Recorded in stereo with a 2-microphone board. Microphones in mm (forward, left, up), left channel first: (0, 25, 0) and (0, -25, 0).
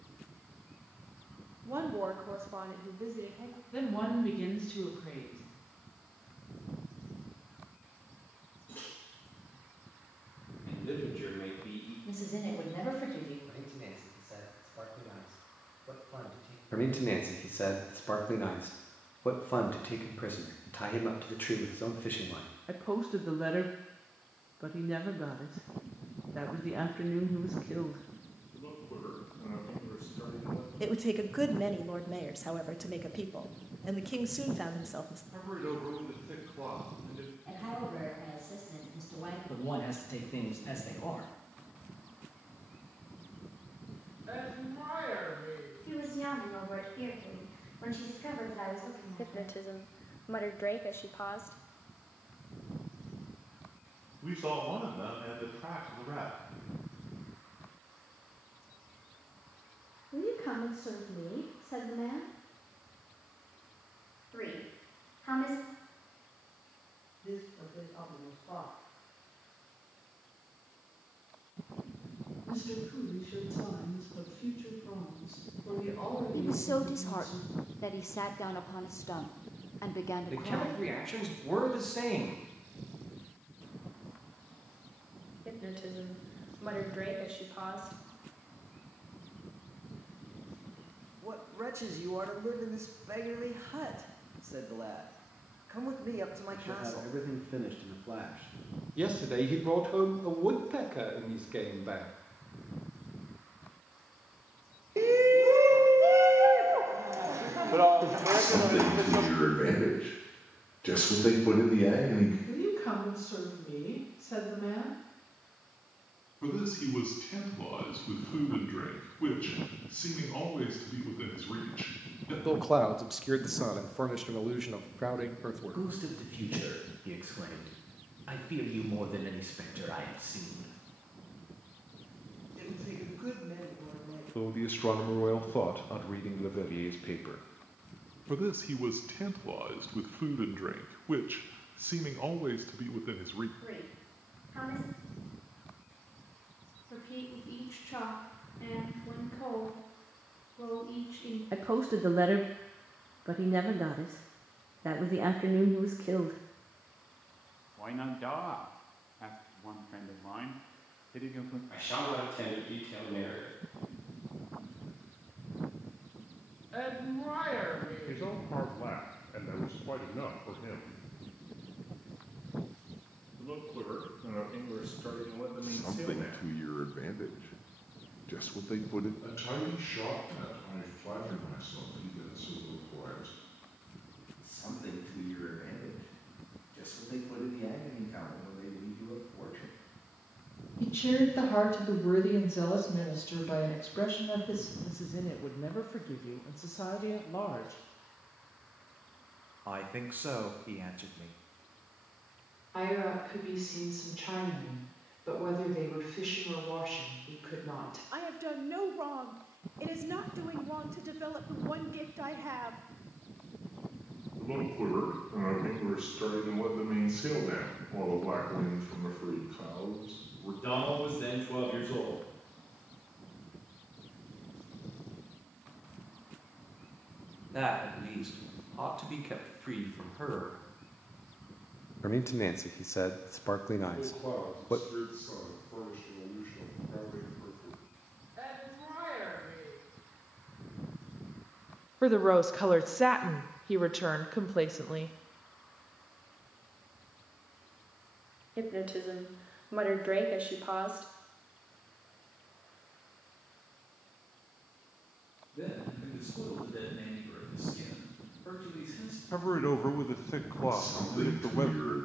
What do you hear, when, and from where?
1.6 s a woman speaking: 60° right (ahead or behind), 1.1 m
3.7 s a woman speaking: 20° left (ahead or behind), 1.9 m
8.7 s a microwave: 50° left (ahead or behind), 5 m
10.7 s a man speaking: 85° left, 2.5 m
12.1 s a woman speaking: 70° left (ahead or behind), 2.5 m
13.5 s a man speaking: 35° right (ahead or behind), 5 m
16.7 s a man speaking: 40° left (ahead or behind), 1.4 m
22.7 s a woman speaking: 10° right (ahead or behind), 0.6 m
28.5 s a man speaking: 75° left (ahead or behind), 1.9 m
30.8 s a woman speaking: centre (ahead or behind), 0.7 m
35.3 s a man speaking: 35° right (ahead or behind), 1.9 m
37.5 s a woman speaking: 5° left (ahead or behind), 4 m
39.5 s a man speaking: 70° left (ahead or behind), 1.6 m
44.3 s a woman speaking: 65° right (ahead or behind), 4 m
45.9 s a woman speaking: 85° left, 4.5 m
49.2 s a woman speaking: 55° left (ahead or behind), 0.6 m
54.2 s a man speaking: 40° right (ahead or behind), 1.7 m
60.1 s a woman speaking: 75° left (ahead or behind), 0.9 m
64.3 s a woman speaking: 80° left, 4.5 m
67.2 s a man speaking: 45° left (ahead or behind), 3 m
72.4 s a woman speaking: 80° left, 5.5 m
76.3 s a woman speaking: 75° left (ahead or behind), 0.6 m
80.3 s a man speaking: 5° left (ahead or behind), 1.6 m
85.5 s a woman speaking: 20° right (ahead or behind), 1.4 m
91.2 s a man speaking: 65° right (ahead or behind), 1.0 m
96.5 s a man speaking: 35° right (ahead or behind), 0.9 m
99.0 s a man speaking: 25° right (ahead or behind), 1.0 m
105.0 s a shout: 75° right (ahead or behind), 0.7 m
108.3 s a man speaking: 25° left (ahead or behind), 2.5 m
112.5 s a woman speaking: 80° left, 2.5 m
116.4 s a man speaking: 35° left (ahead or behind), 2.5 m
122.5 s a man speaking: 5° right (ahead or behind), 0.6 m
125.7 s a man speaking: 40° right (ahead or behind), 1.7 m
132.6 s a woman speaking: 55° right (ahead or behind), 3 m
134.3 s a man speaking: 45° left (ahead or behind), 0.9 m
138.3 s a man speaking: 45° right (ahead or behind), 0.6 m
143.6 s a woman speaking: 65° right (ahead or behind), 4 m
146.9 s a woman speaking: 85° left, 2.5 m
151.5 s a woman speaking: 60° right (ahead or behind), 0.6 m
157.8 s a man speaking: 10° left (ahead or behind), 1.1 m
161.7 s a man speaking: 55° left (ahead or behind), 3 m
166.7 s a woman speaking: 10° left (ahead or behind), 1.9 m
168.1 s a man speaking: 75° left (ahead or behind), 0.7 m
173.4 s a man speaking: 15° right (ahead or behind), 2 m
175.6 s a man speaking: 40° left (ahead or behind), 0.6 m
179.2 s a man speaking: 85° left, 4.5 m
184.4 s a man speaking: 50° left (ahead or behind), 4.5 m
190.8 s a woman speaking: 60° left (ahead or behind), 1.7 m
194.8 s a woman speaking: 75° left (ahead or behind), 0.7 m
199.7 s a man speaking: 40° right (ahead or behind), 0.9 m
202.7 s a woman speaking: centre (ahead or behind), 4 m
208.1 s a woman speaking: 70° right (ahead or behind), 0.7 m
214.4 s a man speaking: 15° right (ahead or behind), 3.5 m
220.6 s a man speaking: 55° left (ahead or behind), 3.5 m
227.5 s a man speaking: 10° right (ahead or behind), 1.5 m
232.0 s a man speaking: 70° left (ahead or behind), 0.5 m
233.9 s a man speaking: 55° left (ahead or behind), 3.5 m
238.4 s a woman speaking: 65° right (ahead or behind), 3.5 m
242.0 s a woman speaking: 5° right (ahead or behind), 0.6 m
248.6 s a woman speaking: 25° right (ahead or behind), 1.0 m
255.5 s a man speaking: 80° left, 2.5 m
259.3 s a man speaking: 70° left (ahead or behind), 0.7 m
260.7 s a man speaking: 85° left, 3.5 m